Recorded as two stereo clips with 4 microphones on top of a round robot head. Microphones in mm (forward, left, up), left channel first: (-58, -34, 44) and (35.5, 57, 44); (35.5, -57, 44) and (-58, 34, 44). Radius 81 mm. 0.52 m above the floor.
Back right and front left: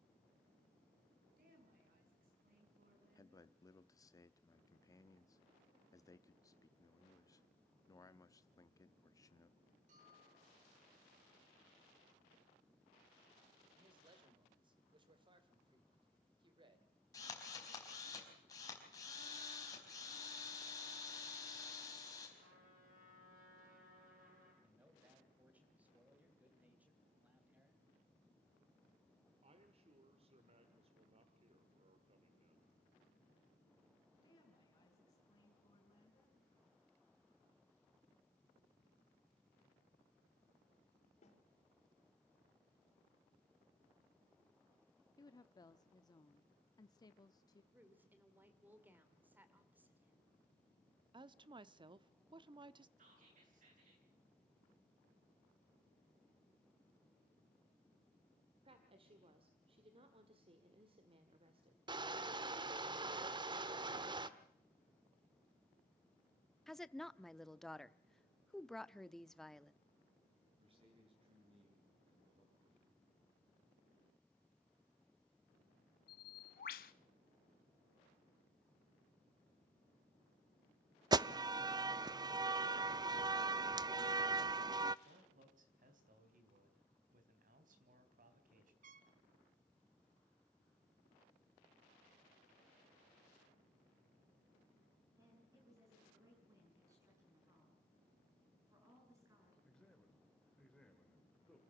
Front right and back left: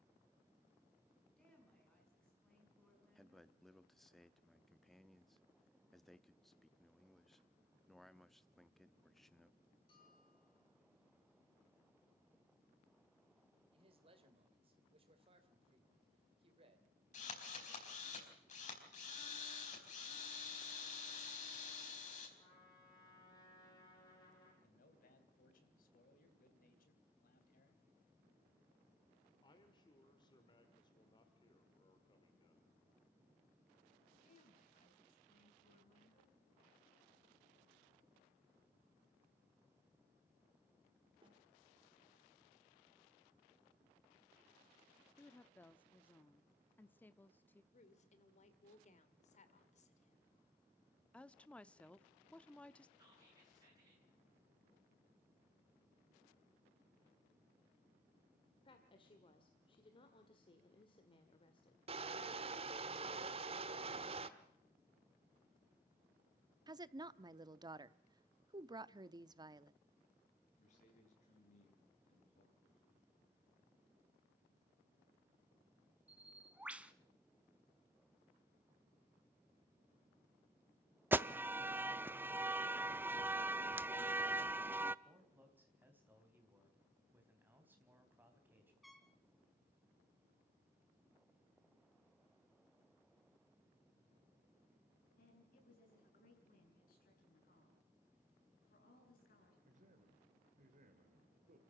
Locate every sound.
1.4 s a woman speaking: 40° left, 6.5 m
3.1 s a man speaking: 130° right, 0.7 m
9.9 s a bell: 10° left, 7.5 m
13.7 s a man speaking: 90° left, 2.5 m
17.1 s a drill: 70° right, 4.5 m
22.4 s a trumpet: 20° left, 6 m
24.6 s a man speaking: 35° right, 3 m
29.4 s a man speaking: 10° left, 1.7 m
34.2 s a woman speaking: 70° right, 6 m
41.2 s a snare drum: 170° right, 6 m
45.2 s a woman speaking: 110° right, 0.7 m
47.7 s a woman speaking: 30° right, 2.5 m
51.1 s a woman speaking: 30° left, 0.8 m
53.0 s whispering: 70° left, 8 m
58.6 s a woman speaking: straight ahead, 1.8 m
61.9 s crushing: 95° left, 1.2 m
66.7 s a woman speaking: 140° left, 0.7 m
70.6 s a man speaking: 5° right, 8 m
76.1 s a bird: 145° right, 0.7 m
81.1 s an alarm: 70° left, 0.5 m
85.0 s a man speaking: 60° left, 3.5 m
88.8 s a trumpet: 45° left, 1.3 m
95.1 s a woman speaking: 25° right, 7.5 m
99.7 s a man speaking: 140° left, 2.5 m